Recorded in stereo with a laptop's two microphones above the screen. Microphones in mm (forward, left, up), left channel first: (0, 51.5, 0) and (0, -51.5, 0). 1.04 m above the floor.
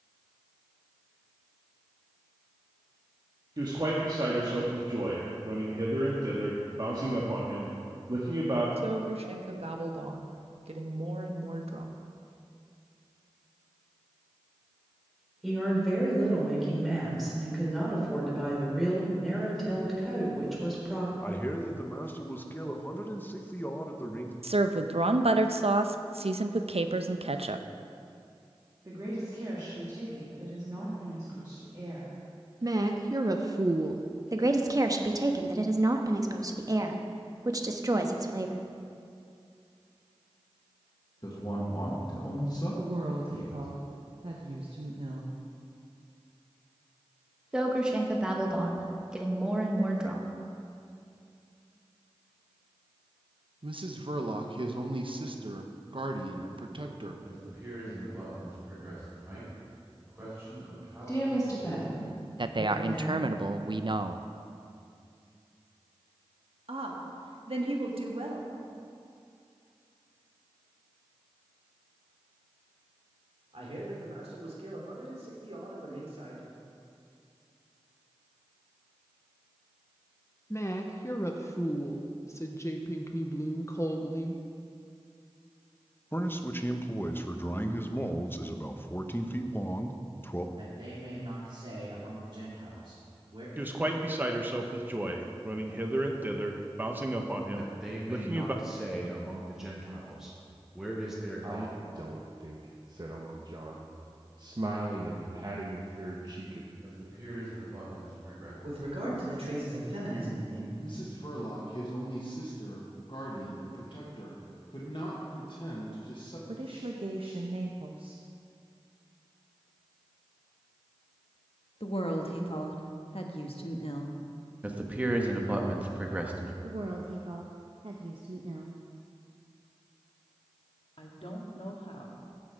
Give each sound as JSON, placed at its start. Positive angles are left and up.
{"t": 3.6, "sound": "a man speaking", "side_deg": -40, "distance_m": 1.5}
{"t": 8.8, "sound": "a woman speaking", "side_deg": -75, "distance_m": 1.2}
{"t": 15.4, "sound": "a woman speaking", "side_deg": 0, "distance_m": 4.0}
{"t": 21.2, "sound": "a man speaking", "side_deg": 20, "distance_m": 1.1}
{"t": 24.4, "sound": "a woman speaking", "side_deg": -75, "distance_m": 0.6}
{"t": 28.9, "sound": "a woman speaking", "side_deg": -35, "distance_m": 1.6}
{"t": 32.6, "sound": "a woman speaking", "side_deg": -35, "distance_m": 0.5}
{"t": 34.3, "sound": "a woman speaking", "side_deg": -35, "distance_m": 1.0}
{"t": 41.2, "sound": "a man speaking", "side_deg": 40, "distance_m": 1.3}
{"t": 42.8, "sound": "a woman speaking", "side_deg": -60, "distance_m": 0.9}
{"t": 47.5, "sound": "a woman speaking", "side_deg": -10, "distance_m": 1.0}
{"t": 53.6, "sound": "a man speaking", "side_deg": -55, "distance_m": 1.0}
{"t": 57.2, "sound": "a man speaking", "side_deg": -25, "distance_m": 3.5}
{"t": 61.1, "sound": "a woman speaking", "side_deg": 25, "distance_m": 1.5}
{"t": 62.4, "sound": "a man speaking", "side_deg": -50, "distance_m": 0.5}
{"t": 66.7, "sound": "a woman speaking", "side_deg": -70, "distance_m": 1.4}
{"t": 73.5, "sound": "a man speaking", "side_deg": -85, "distance_m": 2.5}
{"t": 80.5, "sound": "a woman speaking", "side_deg": 30, "distance_m": 0.8}
{"t": 86.1, "sound": "a man speaking", "side_deg": 20, "distance_m": 0.5}
{"t": 90.6, "sound": "a man speaking", "side_deg": -60, "distance_m": 2.0}
{"t": 93.6, "sound": "a man speaking", "side_deg": -20, "distance_m": 0.6}
{"t": 97.5, "sound": "a man speaking", "side_deg": -5, "distance_m": 0.9}
{"t": 101.4, "sound": "a man speaking", "side_deg": -40, "distance_m": 1.0}
{"t": 106.8, "sound": "a man speaking", "side_deg": -35, "distance_m": 4.0}
{"t": 108.6, "sound": "a man speaking", "side_deg": -75, "distance_m": 4.0}
{"t": 110.8, "sound": "a man speaking", "side_deg": 55, "distance_m": 1.3}
{"t": 116.5, "sound": "a woman speaking", "side_deg": -60, "distance_m": 0.6}
{"t": 121.8, "sound": "a woman speaking", "side_deg": 70, "distance_m": 1.1}
{"t": 124.6, "sound": "a man speaking", "side_deg": -15, "distance_m": 1.3}
{"t": 126.6, "sound": "a woman speaking", "side_deg": -65, "distance_m": 0.7}
{"t": 131.0, "sound": "a woman speaking", "side_deg": 70, "distance_m": 1.7}